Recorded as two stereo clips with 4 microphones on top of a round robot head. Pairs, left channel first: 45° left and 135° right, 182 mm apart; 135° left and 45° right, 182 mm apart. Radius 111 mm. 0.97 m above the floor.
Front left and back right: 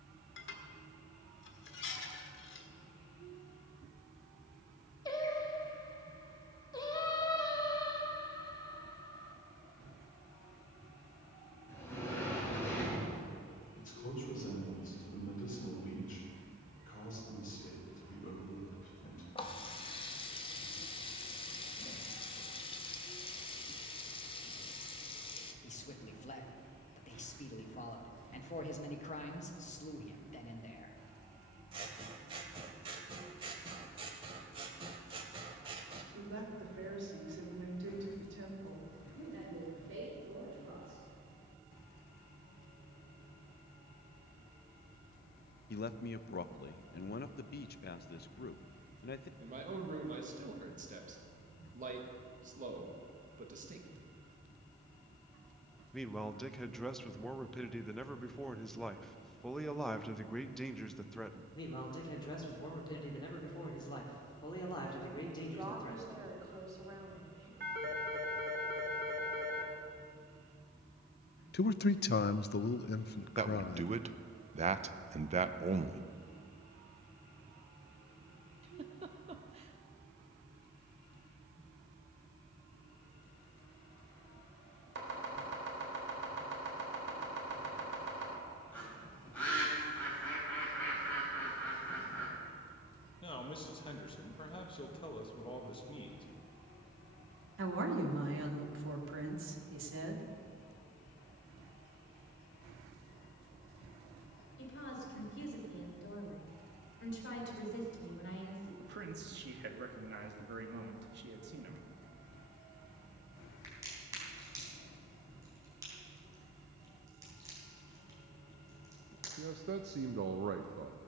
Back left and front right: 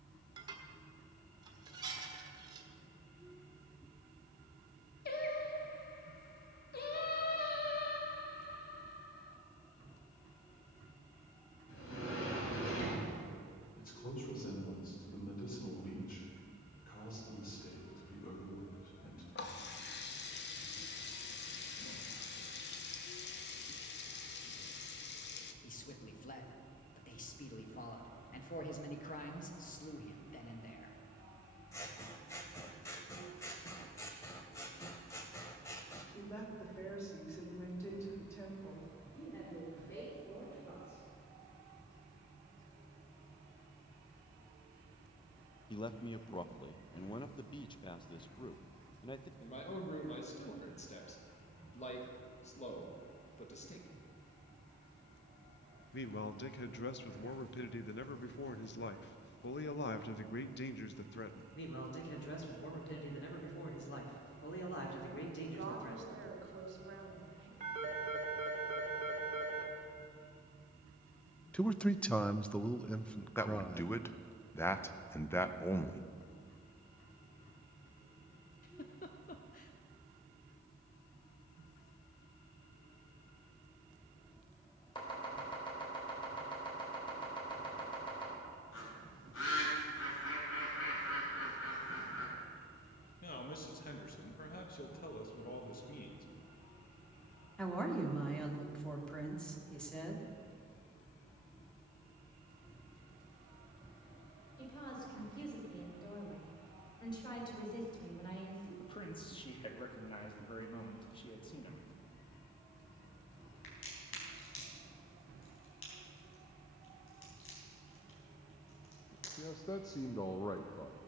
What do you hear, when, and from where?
0.4 s dishes clattering: 25° left, 1.4 m
5.0 s singing: 110° left, 1.2 m
11.7 s a sliding door: 125° left, 3 m
13.8 s a man speaking: 90° left, 3.5 m
19.4 s a running tap: 105° left, 1.0 m
25.6 s a man speaking: 95° left, 1.6 m
31.7 s scissors: 165° right, 0.8 m
36.1 s a woman speaking: 150° right, 4 m
39.1 s a woman speaking: 145° right, 4 m
45.7 s a man speaking: 70° left, 0.6 m
49.4 s a man speaking: 175° right, 1.6 m
55.9 s a man speaking: 130° left, 0.8 m
61.5 s a man speaking: 110° left, 2.5 m
65.5 s a woman speaking: 65° right, 2.5 m
67.6 s a phone ringing: 95° right, 2.5 m
71.5 s a man speaking: 50° left, 0.5 m
73.4 s a man speaking: 155° right, 0.7 m
78.6 s a giggle: 175° left, 0.6 m
85.0 s chopping: 160° right, 3.5 m
88.7 s a bird: 125° left, 4 m
93.2 s a man speaking: 105° left, 1.6 m
97.6 s a woman speaking: 140° right, 2.0 m
104.6 s a woman speaking: 65° left, 3 m
108.8 s a man speaking: 160° right, 1.6 m
113.6 s a crack: 150° left, 3.5 m
119.4 s a man speaking: 155° right, 0.6 m